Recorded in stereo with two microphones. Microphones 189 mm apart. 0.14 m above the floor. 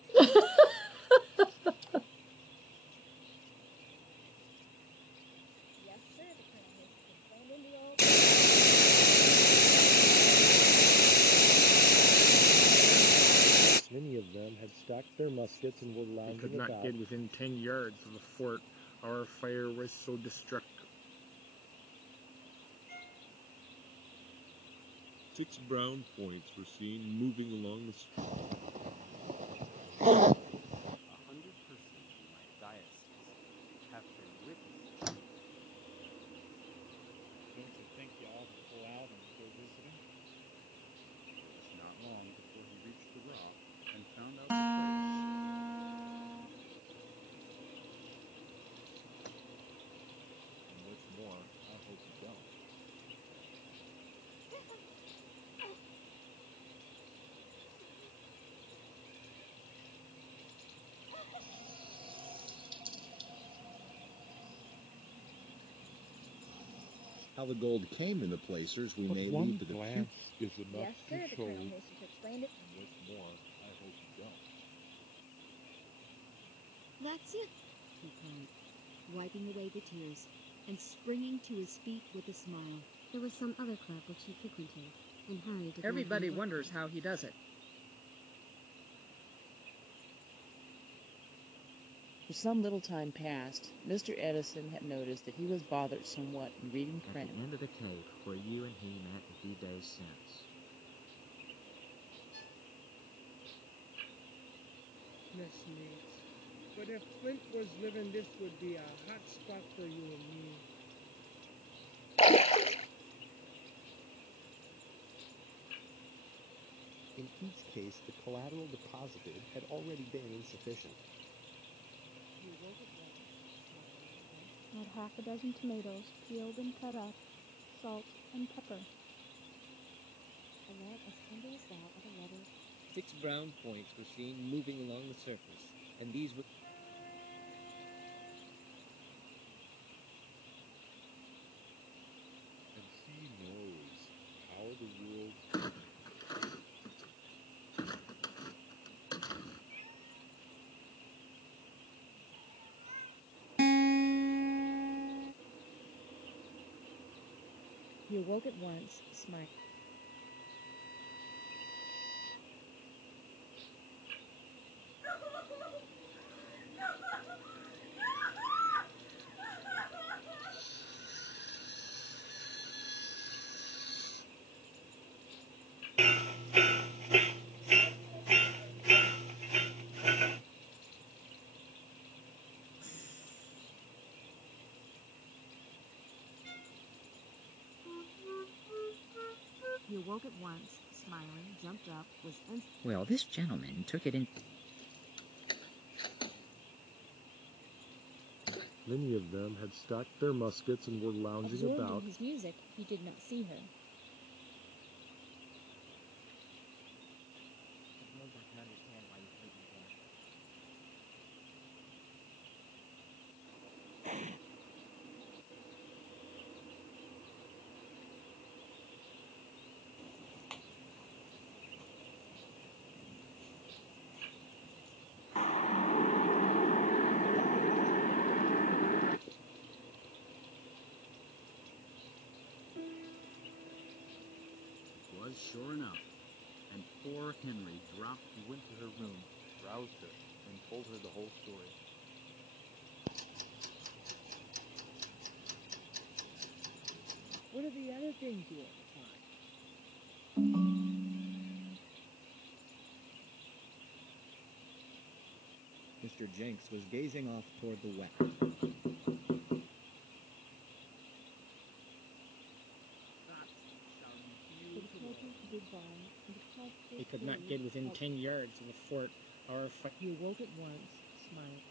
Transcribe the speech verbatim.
Many of them had stacked their muskets and were lounging about. They could not about. get within ten yards of the fort. Our fire was so destructive. Six brown points were seen moving along the street. A hundred persons in my diocese have been witnesses. Don't you think you ought to pull out and go visit him? It was not long before he reached the rock and found out the place. And what's more, I hope you don't. How the gold came in the placers, we but may leave to the glance is enough yes, sir, to show. The Colonel wishes to explain it. And what's more, I hope you don't. That's it, he cried, wiping away the tears and springing to his feet with a smile. There was some other club which he frequented, and Harry did Everybody not wonders how he does it. For some little time past, Mister Edison had noticed that he was bothered somewhat in reading print. At the end of the cave where you and he met a few days since. Yes, mate. But if Flint was living, this would be a hot spot for you and me. In each case, the collateral deposited had already been insufficient. Add half a dozen tomatoes, peeled and cut up, salt and pepper. A note as tender as that of a letter. Six brown points were seen moving along the surface, and these were... And he knows how the world... He awoke at once, smiling. He awoke at once, smiling, jumped up, was inst- Well, this gentleman took it in... Many of them had stacked their muskets and were lounging Absorbed about. In his music, he did not see her. I suppose I can understand why you hate me, Dad. Was sure enough, and poor Henry dropped. He went to her room, roused her, and told her the whole story. What are the other things you want to find? Mister Jenks was gazing off toward the west. They could not get within ten yards of the fort. Our fight. He awoke at once, smiling.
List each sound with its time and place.
0.1 s a giggle: 5° right (ahead or behind)
5.8 s a woman speaking: 50° left (ahead or behind)
8.0 s a hiss: 65° left (ahead or behind)
13.9 s a man speaking: 45° right (ahead or behind)
16.3 s a man speaking: 15° left (ahead or behind)
22.9 s a violin: 55° left (ahead or behind)
25.4 s a man speaking: 35° right (ahead or behind)
28.2 s a zipper: 40° right (ahead or behind)
31.1 s a man speaking: 5° left (ahead or behind)
35.0 s a door slam: 5° right (ahead or behind)
37.5 s a man speaking: 45° right (ahead or behind)
41.4 s a man speaking: 75° right (ahead or behind)
44.5 s a guitar: 10° right (ahead or behind)
49.2 s a gunshot: 75° left (ahead or behind)
50.7 s a man speaking: 35° right (ahead or behind)
54.5 s a gasp: 35° left (ahead or behind)
61.4 s a running tap: 25° right (ahead or behind)
67.4 s a man speaking: 25° right (ahead or behind)
69.1 s a man speaking: 10° left (ahead or behind)
70.7 s a woman speaking: 55° left (ahead or behind)
72.6 s a man speaking: 45° left (ahead or behind)
77.0 s a woman speaking: 40° right (ahead or behind)
83.1 s a woman speaking: 25° left (ahead or behind)
85.8 s a woman speaking: 5° right (ahead or behind)
92.3 s a woman speaking: centre (ahead or behind)
97.1 s a man speaking: 25° left (ahead or behind)
102.3 s a violin: 75° left (ahead or behind)
105.3 s a woman speaking: 55° left (ahead or behind)
112.2 s a splash: 35° left (ahead or behind)
117.2 s a man speaking: 15° right (ahead or behind)
122.4 s a woman speaking: 55° right (ahead or behind)
124.7 s a woman speaking: 20° left (ahead or behind)
130.7 s a woman speaking: 30° left (ahead or behind)
132.9 s a man speaking: 35° right (ahead or behind)
136.5 s a flute: 55° left (ahead or behind)
142.8 s a man speaking: 60° right (ahead or behind)
145.5 s a clunk: 20° left (ahead or behind)
149.7 s a cat meowing: 35° right (ahead or behind)
153.6 s a guitar: 65° right (ahead or behind)
158.1 s a woman speaking: 65° left (ahead or behind)
159.6 s a trumpet: 55° left (ahead or behind)
165.0 s a scream: 15° left (ahead or behind)
170.4 s cutlery clinking: 65° left (ahead or behind)
176.0 s hammering: 40° right (ahead or behind)
182.8 s laughter: 75° left (ahead or behind)
186.4 s a violin: 85° left
187.8 s a flute: 10° left (ahead or behind)
189.9 s a woman speaking: 10° right (ahead or behind)
192.8 s a man speaking: centre (ahead or behind)
194.4 s keys jangling: 25° left (ahead or behind)
198.9 s a man speaking: 25° right (ahead or behind)
201.4 s a woman speaking: 60° right (ahead or behind)
207.9 s a man speaking: 10° left (ahead or behind)
214.0 s an explosion: 40° right (ahead or behind)
220.0 s ticking: 5° left (ahead or behind)
225.3 s a siren: 35° left (ahead or behind); by 229.2 s 45° left (ahead or behind)
229.3 s a zipper: 25° left (ahead or behind)
232.8 s a piano: 60° right (ahead or behind)
235.0 s a man speaking: 25° left (ahead or behind)
238.3 s a man speaking: 10° right (ahead or behind)
243.1 s ticking: 45° right (ahead or behind)
247.5 s a woman speaking: 15° right (ahead or behind)
250.4 s a ringtone: 15° right (ahead or behind)
256.0 s a man speaking: 40° right (ahead or behind)
258.2 s knocking: 35° left (ahead or behind)
263.3 s a woman speaking: 75° left (ahead or behind)
264.8 s a woman speaking: 30° right (ahead or behind)
267.0 s a man speaking: 40° right (ahead or behind)
270.0 s a woman speaking: 70° right (ahead or behind)